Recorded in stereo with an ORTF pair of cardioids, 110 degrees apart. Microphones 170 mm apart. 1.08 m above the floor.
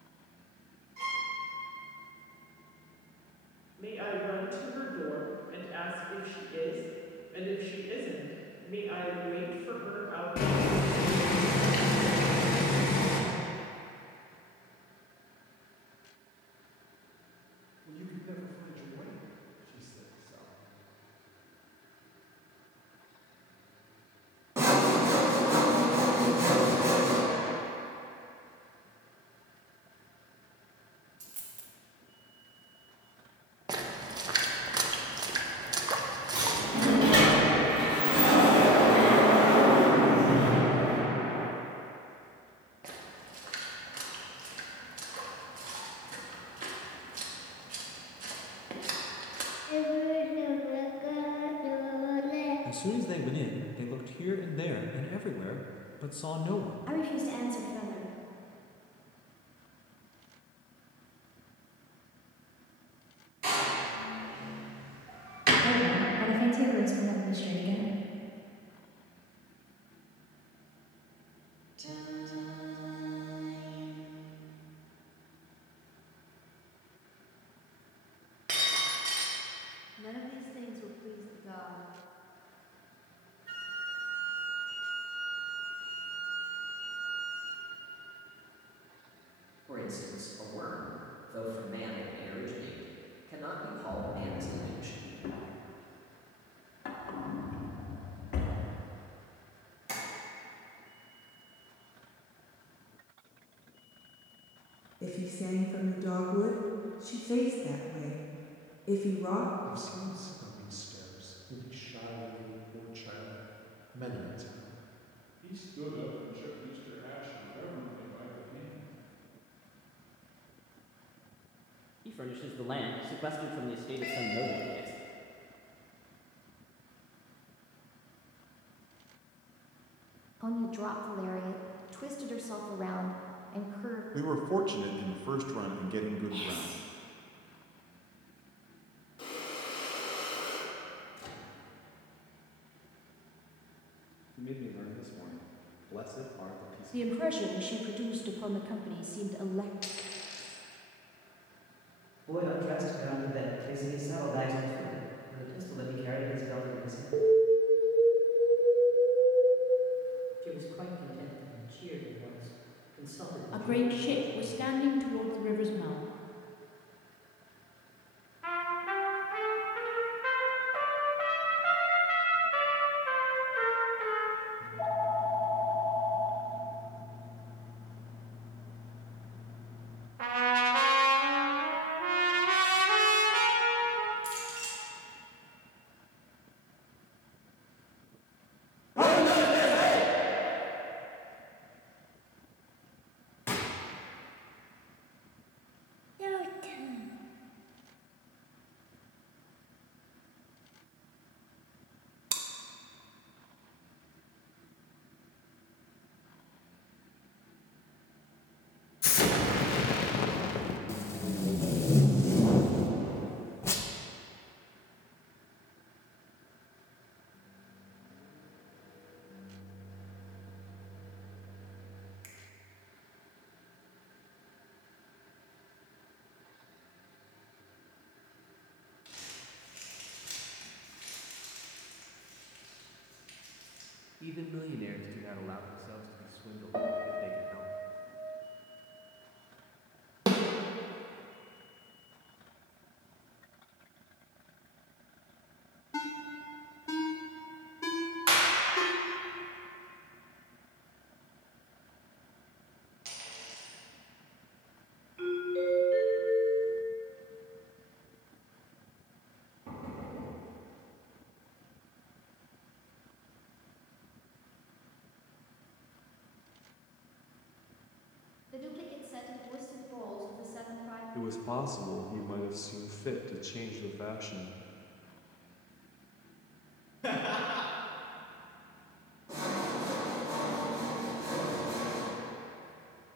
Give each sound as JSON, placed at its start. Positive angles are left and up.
{"t": 1.0, "sound": "a violin", "azimuth_deg": -45, "distance_m": 1.6}
{"t": 3.8, "sound": "a woman speaking", "azimuth_deg": -15, "distance_m": 2.0}
{"t": 10.4, "sound": "boiling", "azimuth_deg": 60, "distance_m": 0.8}
{"t": 17.9, "sound": "a man speaking", "azimuth_deg": -40, "distance_m": 1.9}
{"t": 24.6, "sound": "sawing", "azimuth_deg": -15, "distance_m": 0.8}
{"t": 31.2, "sound": "a dropped coin", "azimuth_deg": -50, "distance_m": 1.1}
{"t": 33.7, "sound": "a splash", "azimuth_deg": -25, "distance_m": 0.6}
{"t": 36.4, "sound": "a sliding door", "azimuth_deg": -30, "distance_m": 2.5}
{"t": 42.8, "sound": "a splash", "azimuth_deg": -55, "distance_m": 1.0}
{"t": 49.7, "sound": "singing", "azimuth_deg": 60, "distance_m": 0.8}
{"t": 52.6, "sound": "a man speaking", "azimuth_deg": 30, "distance_m": 0.7}
{"t": 56.9, "sound": "a woman speaking", "azimuth_deg": 5, "distance_m": 1.3}
{"t": 63.4, "sound": "a door slam", "azimuth_deg": -60, "distance_m": 1.7}
{"t": 65.6, "sound": "a woman speaking", "azimuth_deg": -20, "distance_m": 1.2}
{"t": 71.8, "sound": "singing", "azimuth_deg": -40, "distance_m": 0.8}
{"t": 78.5, "sound": "breaking glass", "azimuth_deg": -50, "distance_m": 1.4}
{"t": 80.0, "sound": "a woman speaking", "azimuth_deg": 5, "distance_m": 1.0}
{"t": 83.5, "sound": "a flute", "azimuth_deg": -70, "distance_m": 1.3}
{"t": 89.7, "sound": "a man speaking", "azimuth_deg": -20, "distance_m": 2.0}
{"t": 93.9, "sound": "a drawer", "azimuth_deg": 70, "distance_m": 0.9}
{"t": 99.9, "sound": "tapping", "azimuth_deg": -40, "distance_m": 1.6}
{"t": 105.0, "sound": "a woman speaking", "azimuth_deg": 20, "distance_m": 0.9}
{"t": 109.7, "sound": "a man speaking", "azimuth_deg": -40, "distance_m": 1.3}
{"t": 115.4, "sound": "a man speaking", "azimuth_deg": -65, "distance_m": 1.7}
{"t": 122.0, "sound": "a man speaking", "azimuth_deg": 0, "distance_m": 0.5}
{"t": 124.0, "sound": "a cat meowing", "azimuth_deg": 55, "distance_m": 0.7}
{"t": 130.4, "sound": "a woman speaking", "azimuth_deg": -5, "distance_m": 0.7}
{"t": 134.1, "sound": "a man speaking", "azimuth_deg": -25, "distance_m": 0.6}
{"t": 136.3, "sound": "whispering", "azimuth_deg": -30, "distance_m": 1.1}
{"t": 139.2, "sound": "breathing", "azimuth_deg": 30, "distance_m": 0.8}
{"t": 141.2, "sound": "a microwave", "azimuth_deg": 60, "distance_m": 1.0}
{"t": 144.4, "sound": "a man speaking", "azimuth_deg": 35, "distance_m": 0.7}
{"t": 146.9, "sound": "a woman speaking", "azimuth_deg": -5, "distance_m": 0.9}
{"t": 149.8, "sound": "a dropped coin", "azimuth_deg": 65, "distance_m": 1.0}
{"t": 152.3, "sound": "a man speaking", "azimuth_deg": -70, "distance_m": 2.0}
{"t": 157.1, "sound": "an alarm", "azimuth_deg": -45, "distance_m": 1.1}
{"t": 160.4, "sound": "a man speaking", "azimuth_deg": -15, "distance_m": 2.0}
{"t": 163.5, "sound": "a woman speaking", "azimuth_deg": 65, "distance_m": 0.8}
{"t": 168.4, "sound": "a trumpet", "azimuth_deg": 0, "distance_m": 1.0}
{"t": 174.6, "sound": "a phone ringing", "azimuth_deg": 20, "distance_m": 0.6}
{"t": 180.2, "sound": "a trumpet", "azimuth_deg": -55, "distance_m": 0.7}
{"t": 184.2, "sound": "a clink", "azimuth_deg": -55, "distance_m": 1.3}
{"t": 189.0, "sound": "a shout", "azimuth_deg": 15, "distance_m": 0.9}
{"t": 193.5, "sound": "a gunshot", "azimuth_deg": 15, "distance_m": 0.7}
{"t": 196.2, "sound": "a child speaking", "azimuth_deg": -50, "distance_m": 0.5}
{"t": 202.3, "sound": "chewing", "azimuth_deg": -55, "distance_m": 0.6}
{"t": 209.0, "sound": "an explosion", "azimuth_deg": 65, "distance_m": 0.6}
{"t": 210.9, "sound": "tape being pulled", "azimuth_deg": 15, "distance_m": 0.5}
{"t": 217.3, "sound": "a microwave", "azimuth_deg": 40, "distance_m": 0.7}
{"t": 222.2, "sound": "a finger snap", "azimuth_deg": -30, "distance_m": 1.0}
{"t": 229.1, "sound": "crumpling", "azimuth_deg": -5, "distance_m": 1.9}
{"t": 234.2, "sound": "a man speaking", "azimuth_deg": -15, "distance_m": 0.8}
{"t": 236.7, "sound": "a piano", "azimuth_deg": -25, "distance_m": 0.9}
{"t": 240.3, "sound": "a snare drum", "azimuth_deg": -20, "distance_m": 0.9}
{"t": 245.9, "sound": "a ringtone", "azimuth_deg": 20, "distance_m": 0.8}
{"t": 248.3, "sound": "a clap", "azimuth_deg": -35, "distance_m": 1.6}
{"t": 253.1, "sound": "a dropped coin", "azimuth_deg": -70, "distance_m": 1.7}
{"t": 255.2, "sound": "a doorbell", "azimuth_deg": -55, "distance_m": 2.0}
{"t": 259.7, "sound": "knocking", "azimuth_deg": -70, "distance_m": 1.9}
{"t": 268.5, "sound": "a woman speaking", "azimuth_deg": -5, "distance_m": 1.5}
{"t": 271.1, "sound": "a man speaking", "azimuth_deg": 20, "distance_m": 0.7}
{"t": 277.0, "sound": "laughter", "azimuth_deg": 5, "distance_m": 1.6}
{"t": 279.3, "sound": "sawing", "azimuth_deg": -20, "distance_m": 1.8}